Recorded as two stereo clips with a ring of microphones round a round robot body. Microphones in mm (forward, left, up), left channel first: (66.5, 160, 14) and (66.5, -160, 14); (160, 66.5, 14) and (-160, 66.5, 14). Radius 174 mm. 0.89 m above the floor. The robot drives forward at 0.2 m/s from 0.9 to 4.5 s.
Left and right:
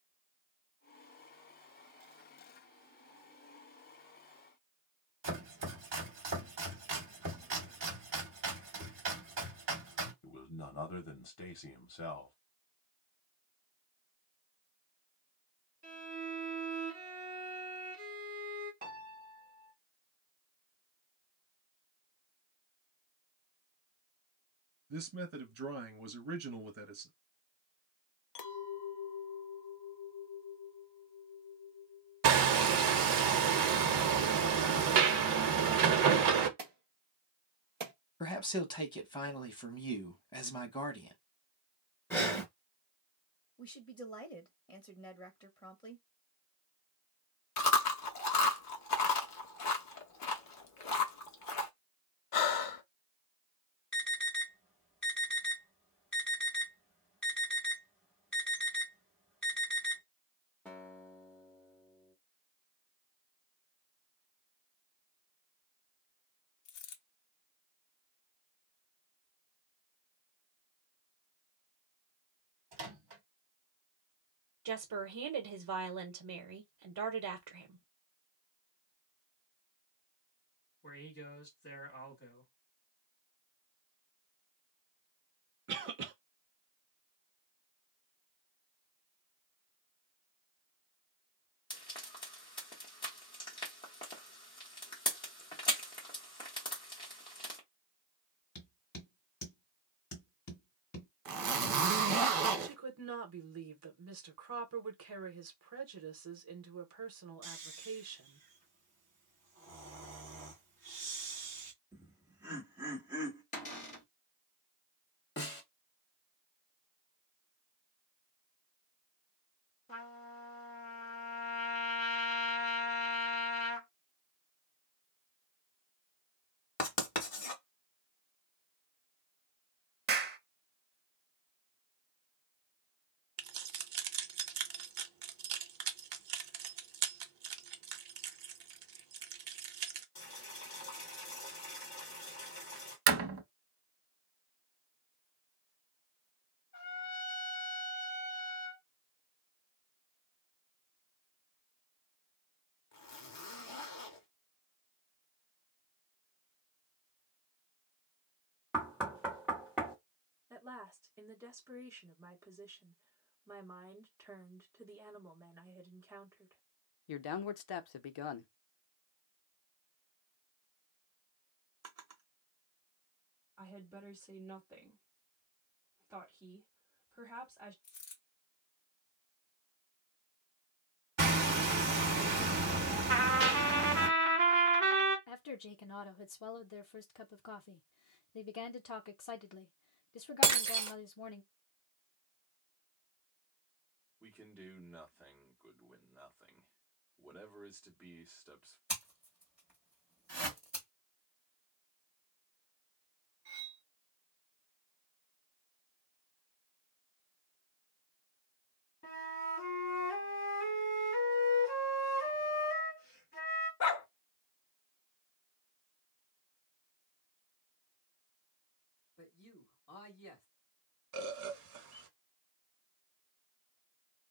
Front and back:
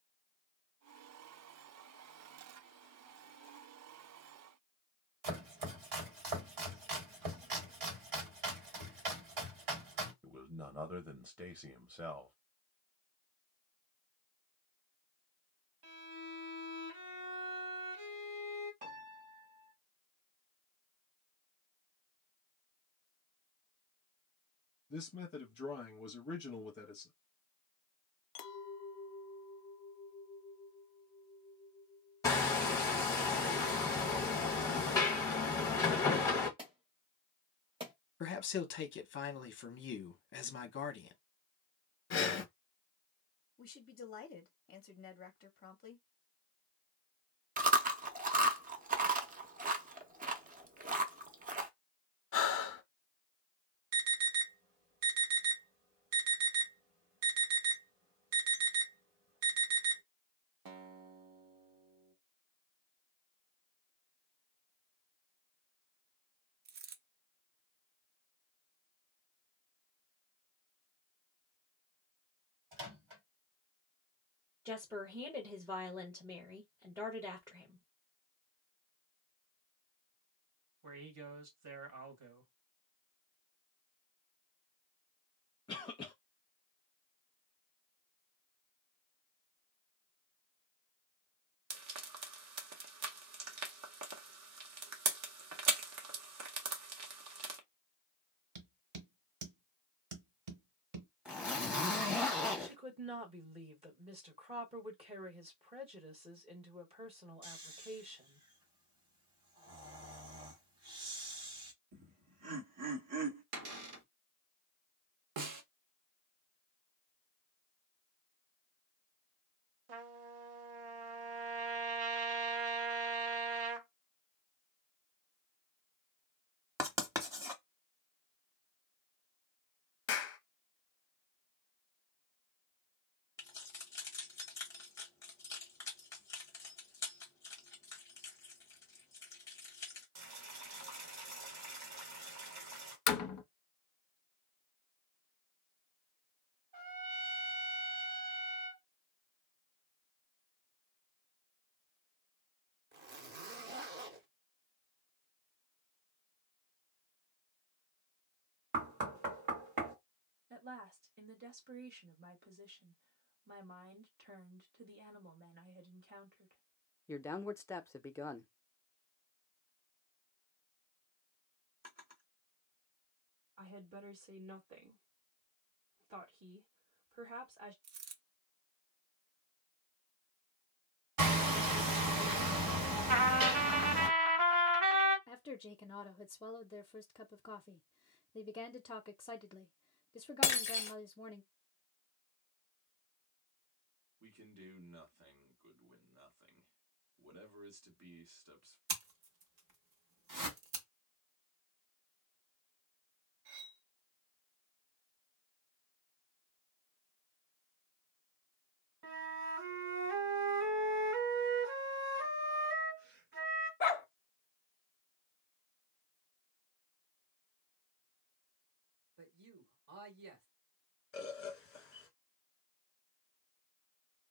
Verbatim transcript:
It was none other than Stacy himself. This method of drawing was original with Edison. Perhaps he'll take it finally from you as my guardian. We should be delighted, answered Ned Rector promptly. Jasper handed his violin to Mary and darted after him. Where he goes, there I'll go. She could not believe that Mister Cropper would carry his prejudices into a personal application. At last, in the desperation of my position, my mind turned to the animal men I had encountered. Your downward steps have begun. I had better say nothing, thought he. Perhaps I... After Jake and Otto had swallowed their first cup of coffee, they began to talk excitedly, disregarding Grandmother's warning. We can do nothing, Goodwin, nothing. Whatever is to be steps... But you, ah yes.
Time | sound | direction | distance
5.2 | chopping | 150° right | 1.3 m
10.2 | a man speaking | 100° left | 0.8 m
15.8 | a violin | 155° right | 1.4 m
18.8 | a piano | 130° right | 0.9 m
24.9 | a man speaking | 65° right | 1.1 m
28.4 | a clink | 50° left | 0.6 m
32.2 | hammering | 80° right | 0.8 m
36.6 | an alarm | 115° right | 0.9 m
38.2 | a man speaking | 20° left | 0.7 m
42.1 | breathing | 10° left | 0.6 m
43.6 | a woman speaking | 25° left | 0.7 m
47.6 | chewing | 120° left | 0.5 m
52.3 | breathing | 55° left | 0.7 m
53.9 | an alarm | straight behind | 1.2 m
60.6 | a guitar | 175° left | 0.7 m
66.7 | a dropped coin | 115° left | 0.5 m
72.7 | a microwave | 140° right | 1.2 m
74.7 | a woman speaking | 100° right | 0.9 m
80.8 | a man speaking | 150° left | 1.4 m
85.7 | a cough | 65° right | 0.5 m
91.7 | frying | 165° left | 0.8 m
98.5 | tapping | 150° left | 1.3 m
101.2 | a zipper | 95° right | 1.1 m
102.6 | a woman speaking | 115° right | 1.0 m
107.4 | snoring | 140° right | 1.5 m
111.9 | laughter | 175° right | 1.5 m
113.5 | a cupboard door | 155° left | 1.1 m
115.4 | a snare drum | 150° left | 1.0 m
119.9 | a trumpet | 165° left | 0.8 m
126.8 | writing | 110° left | 0.7 m
130.1 | a clap | 40° right | 0.6 m
133.4 | keys jangling | 80° right | 0.7 m
140.2 | boiling | 145° left | 1.3 m
143.1 | a door slam | 40° right | 0.6 m
146.7 | a trumpet | 155° left | 1.3 m
152.9 | a zipper | 125° left | 0.7 m
158.7 | knocking | straight behind | 1.2 m
160.5 | a woman speaking | 160° right | 1.0 m
167.1 | a man speaking | 80° left | 0.5 m
171.8 | a drawer | 120° right | 0.8 m
173.6 | a woman speaking | 175° right | 1.2 m
177.8 | a dropped coin | 140° left | 0.5 m
181.2 | hammering | 155° right | 1.4 m
183.1 | a trumpet | 145° right | 1.6 m
185.3 | a woman speaking | 75° left | 0.6 m
190.4 | breaking glass | 40° right | 0.6 m
194.2 | a man speaking | 175° right | 1.2 m
198.9 | scissors | 175° right | 0.9 m
200.3 | a whoosh | 145° right | 1.6 m
203.4 | cutlery clinking | 150° right | 0.9 m
209.0 | a flute | 150° left | 1.4 m
213.8 | a dog barking | 55° left | 0.6 m
219.2 | a man speaking | 155° left | 1.3 m
221.1 | a bird | 60° right | 0.9 m